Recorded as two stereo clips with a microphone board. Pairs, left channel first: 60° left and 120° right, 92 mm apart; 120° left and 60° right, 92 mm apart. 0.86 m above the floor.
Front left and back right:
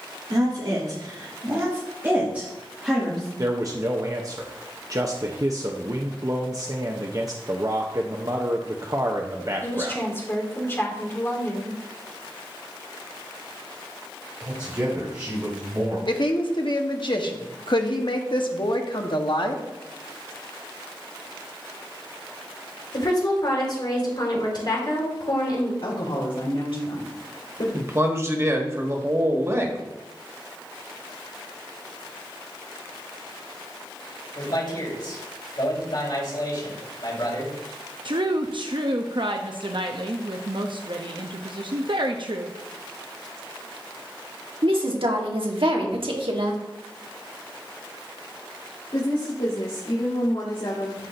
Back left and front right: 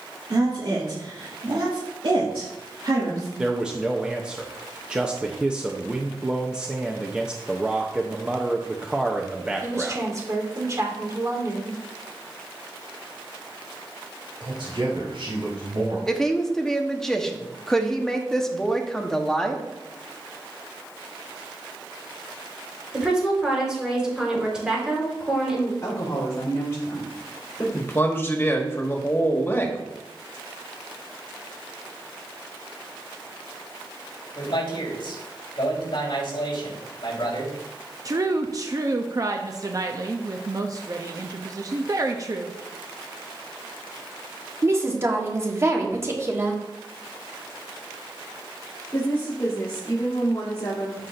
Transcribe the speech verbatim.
That's it. That's it. Hiram. There was no answer. Just the hiss of wind-blown sand against the rock and the mutter of the car in the background. He was transferred from Chatham to London. Altogether, she looked more. If he was to be a magician, could he make this boy come to life? The principal products raised upon it were tobacco, corn, and alcohol, as I know to know. He plunged it in for the whole nickel. With my tears, go into thine isolation, my brother. True, true, cried Mister Knightley, with most ready interposition. Very true. Missus Darling is very particular. Business is business, even when one is ever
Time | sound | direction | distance
0.3 | a woman speaking | 90° right | 2.5 m
3.4 | a man speaking | 130° right | 0.8 m
9.6 | a woman speaking | 5° right | 2.5 m
14.4 | a man speaking | 65° right | 4.5 m
16.1 | a woman speaking | 35° left | 1.2 m
22.9 | a woman speaking | 25° left | 4.5 m
25.8 | a woman speaking | 60° left | 4 m
27.7 | a man speaking | 175° right | 1.5 m
34.4 | a man speaking | 90° left | 4.5 m
38.0 | a woman speaking | 105° right | 0.7 m
44.6 | a woman speaking | 115° right | 1.6 m
48.9 | a woman speaking | 65° left | 3 m